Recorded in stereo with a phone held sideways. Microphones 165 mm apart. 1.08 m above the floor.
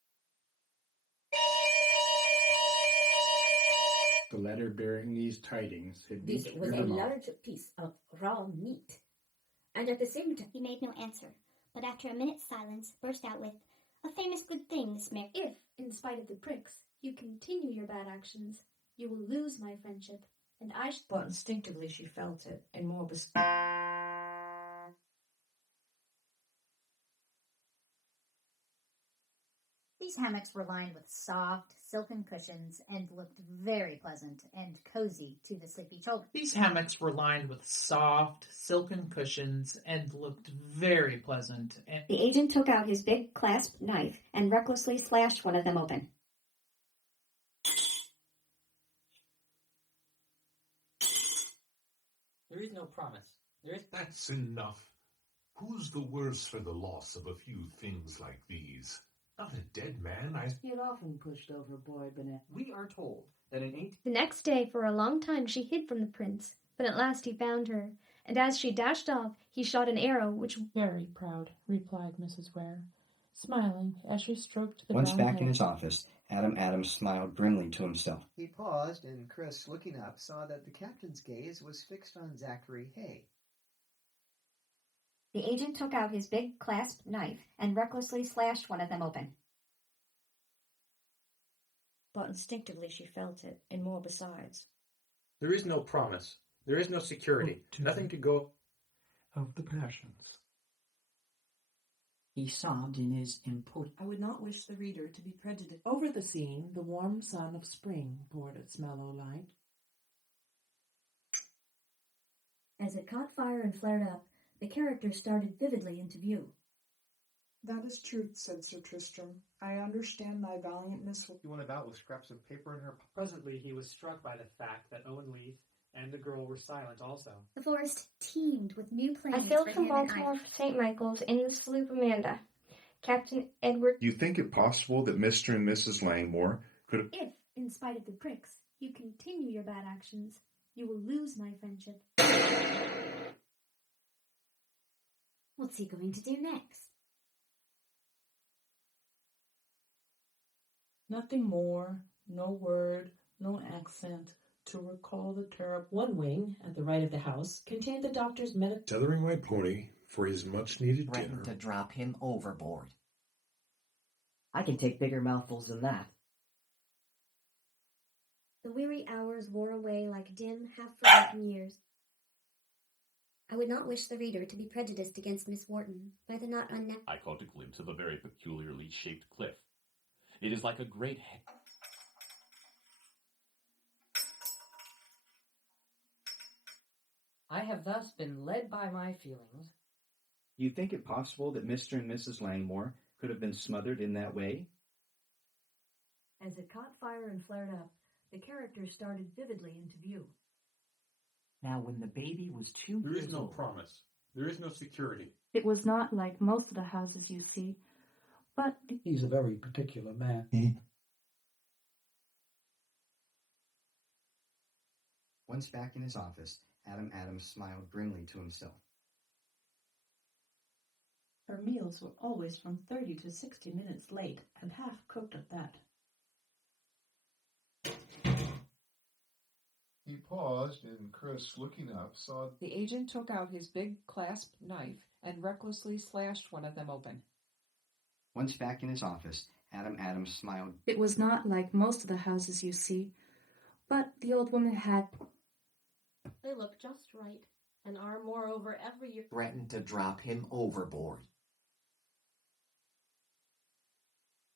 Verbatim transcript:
The letter bearing these tidings had This was a large piece of raw meat, and at the same time... He made no answer, but after a minute's silence, burst out with, "A famous good thing, Miss Mary. If, in spite of the pricks, you continue your bad actions, you will lose my friendship, and I sh-" But instinctively she felt it, in more of a... These hammocks were lined with soft, silken cushions and looked very pleasant and cozy to the sleepy children. These hammocks were lined with soft, silken cushions and looked very pleasant. And the agent took out his big clasp knife and recklessly slashed one of them open. There is no promise. There is... That's enough. Who's the worse for the loss of a few things like these? Not a dead man, I... He had often pushed overboard, but... We are told that in eight... The next day, for a long time, she hid from the prince, but at last he found her, and as she dashed off, he shot an arrow, which... Very proud, replied Missus Ware, smiling as she stroked the... Once back head. In his office, Adam Adams smiled grimly to himself. He paused, and Chris, looking up, saw that the captain's gaze was fixed on Zachary Hay. The agent took out his big clasp knife and recklessly slashed one of them open. But instinctively she felt it, and more besides. There is no promise. There is no security. Nothing to go... Of the passions. He sobbed in his impotent... I would not wish the reader to be prejudiced. Over the scene, the warm sun of spring poured its mellow light. As it caught fire and flared up, the characters started vividly into view. That is truth, said Sir Tristram. I understand thy valiantness. He went about with scraps of paper in her pocket. Presently he was struck by the fact that Owen Leith and the girl were silent also. The forest teemed with new plans. I sailed from Baltimore for Saint Michael's in the sloop Amanda. Captain Edward... You think it possible that Mister and Missus Langmore could have... If, in spite of the pricks, you continue your bad actions, you will lose my friendship. What's he going to do next? Nothing more, no word, no accent, to recall the terrible... One wing, at the right of the house, contained the doctor's medical... Tethering my pony for his much-needed dinner. Threatened to drop him overboard. I can take bigger mouthfuls than that. The weary hours wore away like dim, half-forgotten years. I would not wish the reader to be prejudiced against Miss Wharton by the not unnecessary... I caught a glimpse of a very peculiarly shaped cliff. It is like a great... I have thus been led by my feelings. You think it possible that Mister and Missus Langmore could have been smothered in that way? As it caught fire and flared up, the characters started vividly into view. Now, when the baby was two There is no old, promise. There is no security. It was not like most of the houses you see, but... He's a very particular man. Mm-hmm. Once back in his office, Adam Adams smiled grimly to himself. Her meals were always from thirty to sixty minutes late, and half cooked at that. He paused, and Chris, looking up, saw... The agent took out his big clasp knife and recklessly slashed one of them open. Once back in his office, Adam Adams smiled. It was not like most of the houses you see, but the old woman had... They look just right, and are, moreover, every year... Threatened to drop him overboard.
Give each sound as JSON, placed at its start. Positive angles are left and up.
{"t": 1.3, "sound": "an alarm", "side_deg": 35, "distance_m": 1.8}
{"t": 4.3, "sound": "a man speaking", "side_deg": -25, "distance_m": 1.8}
{"t": 6.2, "sound": "a woman speaking", "side_deg": -55, "distance_m": 0.8}
{"t": 10.5, "sound": "a woman speaking", "side_deg": 35, "distance_m": 0.6}
{"t": 15.3, "sound": "a woman speaking", "side_deg": 30, "distance_m": 1.1}
{"t": 21.1, "sound": "a woman speaking", "side_deg": 40, "distance_m": 1.2}
{"t": 23.4, "sound": "a guitar", "side_deg": -15, "distance_m": 1.6}
{"t": 30.0, "sound": "a woman speaking", "side_deg": -15, "distance_m": 0.8}
{"t": 36.3, "sound": "a woman speaking", "side_deg": 45, "distance_m": 0.8}
{"t": 42.1, "sound": "a woman speaking", "side_deg": 45, "distance_m": 0.7}
{"t": 47.6, "sound": "cutlery clinking", "side_deg": 40, "distance_m": 0.8}
{"t": 52.5, "sound": "a man speaking", "side_deg": -35, "distance_m": 1.2}
{"t": 53.9, "sound": "a man speaking", "side_deg": -20, "distance_m": 1.4}
{"t": 60.6, "sound": "a woman speaking", "side_deg": 55, "distance_m": 0.7}
{"t": 62.5, "sound": "a man speaking", "side_deg": 40, "distance_m": 1.3}
{"t": 64.0, "sound": "a woman speaking", "side_deg": 5, "distance_m": 0.6}
{"t": 70.8, "sound": "a woman speaking", "side_deg": -30, "distance_m": 0.5}
{"t": 74.9, "sound": "a man speaking", "side_deg": -40, "distance_m": 0.6}
{"t": 78.4, "sound": "a man speaking", "side_deg": -25, "distance_m": 0.8}
{"t": 85.3, "sound": "a woman speaking", "side_deg": -10, "distance_m": 1.1}
{"t": 92.1, "sound": "a woman speaking", "side_deg": 40, "distance_m": 0.5}
{"t": 95.4, "sound": "a man speaking", "side_deg": 80, "distance_m": 0.6}
{"t": 97.4, "sound": "a man speaking", "side_deg": -10, "distance_m": 0.7}
{"t": 102.4, "sound": "a man speaking", "side_deg": -30, "distance_m": 1.0}
{"t": 104.0, "sound": "a woman speaking", "side_deg": 45, "distance_m": 1.0}
{"t": 105.8, "sound": "a woman speaking", "side_deg": -55, "distance_m": 0.6}
{"t": 111.3, "sound": "a clink", "side_deg": -45, "distance_m": 1.1}
{"t": 112.8, "sound": "a woman speaking", "side_deg": -70, "distance_m": 1.2}
{"t": 117.6, "sound": "a woman speaking", "side_deg": -20, "distance_m": 1.3}
{"t": 121.4, "sound": "a man speaking", "side_deg": 20, "distance_m": 0.9}
{"t": 123.2, "sound": "a man speaking", "side_deg": -30, "distance_m": 1.4}
{"t": 127.6, "sound": "a woman speaking", "side_deg": -75, "distance_m": 0.6}
{"t": 129.3, "sound": "a woman speaking", "side_deg": -5, "distance_m": 0.7}
{"t": 134.0, "sound": "a man speaking", "side_deg": -65, "distance_m": 0.6}
{"t": 137.1, "sound": "a woman speaking", "side_deg": -15, "distance_m": 1.0}
{"t": 142.2, "sound": "a gunshot", "side_deg": 75, "distance_m": 0.9}
{"t": 145.6, "sound": "a woman speaking", "side_deg": -70, "distance_m": 0.6}
{"t": 151.1, "sound": "a woman speaking", "side_deg": 35, "distance_m": 1.4}
{"t": 155.9, "sound": "a woman speaking", "side_deg": -35, "distance_m": 1.4}
{"t": 158.9, "sound": "a man speaking", "side_deg": -80, "distance_m": 0.6}
{"t": 161.1, "sound": "a man speaking", "side_deg": 15, "distance_m": 0.6}
{"t": 164.5, "sound": "a man speaking", "side_deg": 25, "distance_m": 0.5}
{"t": 168.6, "sound": "a woman speaking", "side_deg": -65, "distance_m": 1.1}
{"t": 171.0, "sound": "a dog barking", "side_deg": -30, "distance_m": 1.8}
{"t": 173.5, "sound": "a woman speaking", "side_deg": -60, "distance_m": 0.7}
{"t": 177.1, "sound": "a man speaking", "side_deg": -30, "distance_m": 0.6}
{"t": 181.5, "sound": "a doorbell", "side_deg": -15, "distance_m": 1.9}
{"t": 187.5, "sound": "a man speaking", "side_deg": 30, "distance_m": 0.8}
{"t": 190.6, "sound": "a man speaking", "side_deg": -10, "distance_m": 0.8}
{"t": 196.4, "sound": "a woman speaking", "side_deg": 10, "distance_m": 1.2}
{"t": 201.6, "sound": "a man speaking", "side_deg": 10, "distance_m": 0.7}
{"t": 203.0, "sound": "a man speaking", "side_deg": 25, "distance_m": 0.7}
{"t": 205.5, "sound": "a woman speaking", "side_deg": 10, "distance_m": 0.7}
{"t": 209.1, "sound": "a man speaking", "side_deg": 30, "distance_m": 0.7}
{"t": 210.5, "sound": "breathing", "side_deg": -45, "distance_m": 0.6}
{"t": 215.5, "sound": "a man speaking", "side_deg": -20, "distance_m": 1.2}
{"t": 221.5, "sound": "a woman speaking", "side_deg": 45, "distance_m": 1.3}
{"t": 227.8, "sound": "a rattle", "side_deg": 40, "distance_m": 1.6}
{"t": 230.1, "sound": "a man speaking", "side_deg": -30, "distance_m": 1.7}
{"t": 232.6, "sound": "a woman speaking", "side_deg": -30, "distance_m": 0.7}
{"t": 238.3, "sound": "a man speaking", "side_deg": 5, "distance_m": 0.9}
{"t": 240.9, "sound": "a woman speaking", "side_deg": -75, "distance_m": 0.6}
{"t": 245.1, "sound": "footsteps", "side_deg": -30, "distance_m": 1.6}
{"t": 246.4, "sound": "a woman speaking", "side_deg": 25, "distance_m": 1.5}
{"t": 249.3, "sound": "a man speaking", "side_deg": 25, "distance_m": 0.8}